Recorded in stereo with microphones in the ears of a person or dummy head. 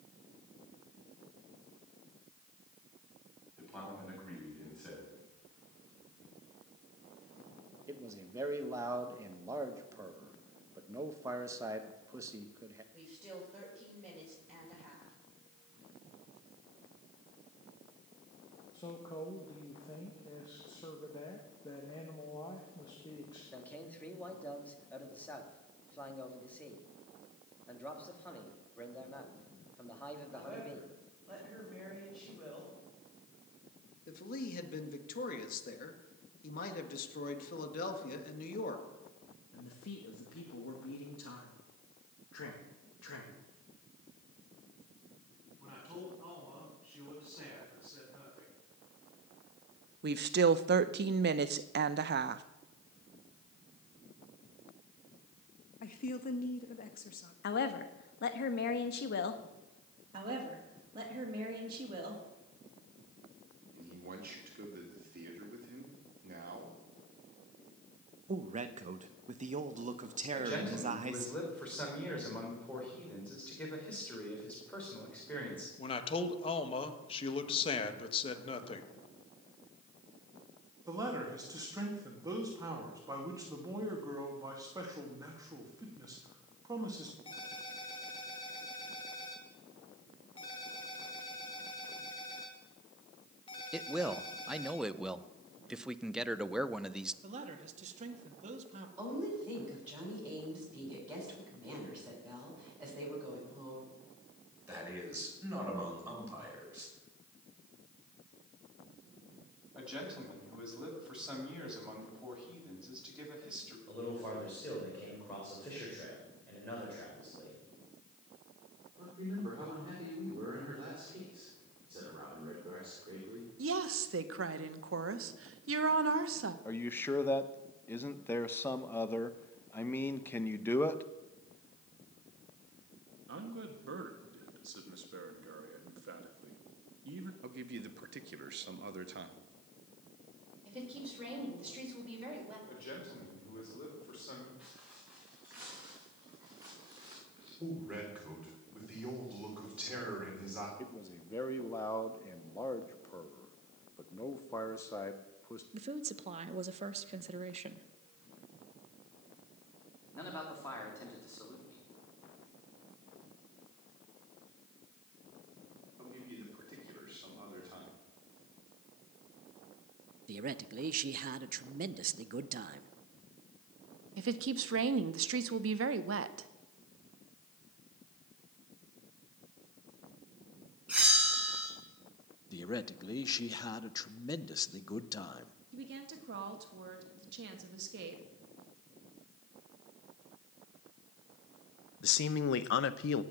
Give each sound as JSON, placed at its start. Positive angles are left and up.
{"t": 3.6, "sound": "a man speaking", "side_deg": 10, "distance_m": 7.5}
{"t": 7.9, "sound": "a man speaking", "side_deg": -20, "distance_m": 1.2}
{"t": 12.9, "sound": "a woman speaking", "side_deg": -10, "distance_m": 5.0}
{"t": 18.7, "sound": "a man speaking", "side_deg": 25, "distance_m": 1.6}
{"t": 23.5, "sound": "a man speaking", "side_deg": 5, "distance_m": 2.0}
{"t": 30.3, "sound": "a woman speaking", "side_deg": 5, "distance_m": 6.5}
{"t": 34.1, "sound": "a man speaking", "side_deg": 45, "distance_m": 1.9}
{"t": 39.5, "sound": "a man speaking", "side_deg": 70, "distance_m": 2.0}
{"t": 45.6, "sound": "a man speaking", "side_deg": -5, "distance_m": 9.0}
{"t": 50.0, "sound": "a woman speaking", "side_deg": -50, "distance_m": 0.6}
{"t": 55.8, "sound": "a woman speaking", "side_deg": 50, "distance_m": 1.1}
{"t": 57.4, "sound": "a woman speaking", "side_deg": 60, "distance_m": 1.1}
{"t": 60.1, "sound": "a woman speaking", "side_deg": -30, "distance_m": 2.5}
{"t": 63.7, "sound": "a man speaking", "side_deg": -45, "distance_m": 2.5}
{"t": 68.3, "sound": "a man speaking", "side_deg": -35, "distance_m": 0.9}
{"t": 70.3, "sound": "a man speaking", "side_deg": 15, "distance_m": 4.5}
{"t": 75.8, "sound": "a man speaking", "side_deg": 25, "distance_m": 1.4}
{"t": 80.9, "sound": "a man speaking", "side_deg": -15, "distance_m": 2.5}
{"t": 87.2, "sound": "a ringtone", "side_deg": 35, "distance_m": 2.5}
{"t": 93.7, "sound": "a man speaking", "side_deg": -10, "distance_m": 0.6}
{"t": 97.2, "sound": "a man speaking", "side_deg": -45, "distance_m": 1.6}
{"t": 99.0, "sound": "a woman speaking", "side_deg": -10, "distance_m": 6.5}
{"t": 104.7, "sound": "a man speaking", "side_deg": -15, "distance_m": 7.0}
{"t": 109.8, "sound": "a man speaking", "side_deg": -5, "distance_m": 6.5}
{"t": 113.9, "sound": "a man speaking", "side_deg": 15, "distance_m": 4.0}
{"t": 119.0, "sound": "a man speaking", "side_deg": -20, "distance_m": 4.0}
{"t": 123.6, "sound": "a woman speaking", "side_deg": -70, "distance_m": 1.0}
{"t": 126.7, "sound": "a man speaking", "side_deg": 10, "distance_m": 0.8}
{"t": 133.3, "sound": "a man speaking", "side_deg": -60, "distance_m": 1.4}
{"t": 137.4, "sound": "a man speaking", "side_deg": -60, "distance_m": 1.0}
{"t": 140.7, "sound": "a woman speaking", "side_deg": -10, "distance_m": 5.0}
{"t": 142.7, "sound": "a man speaking", "side_deg": 45, "distance_m": 4.0}
{"t": 144.6, "sound": "footsteps", "side_deg": 0, "distance_m": 4.5}
{"t": 147.6, "sound": "a man speaking", "side_deg": 0, "distance_m": 4.0}
{"t": 150.8, "sound": "a man speaking", "side_deg": 15, "distance_m": 1.0}
{"t": 155.7, "sound": "a woman speaking", "side_deg": -45, "distance_m": 1.0}
{"t": 160.2, "sound": "a man speaking", "side_deg": 15, "distance_m": 3.0}
{"t": 166.0, "sound": "a man speaking", "side_deg": -15, "distance_m": 4.0}
{"t": 170.3, "sound": "a man speaking", "side_deg": -55, "distance_m": 0.7}
{"t": 174.2, "sound": "a woman speaking", "side_deg": -70, "distance_m": 0.8}
{"t": 180.9, "sound": "a bell", "side_deg": 0, "distance_m": 3.5}
{"t": 182.5, "sound": "a man speaking", "side_deg": 15, "distance_m": 0.6}
{"t": 185.7, "sound": "a woman speaking", "side_deg": -70, "distance_m": 1.3}
{"t": 192.0, "sound": "a man speaking", "side_deg": 70, "distance_m": 0.7}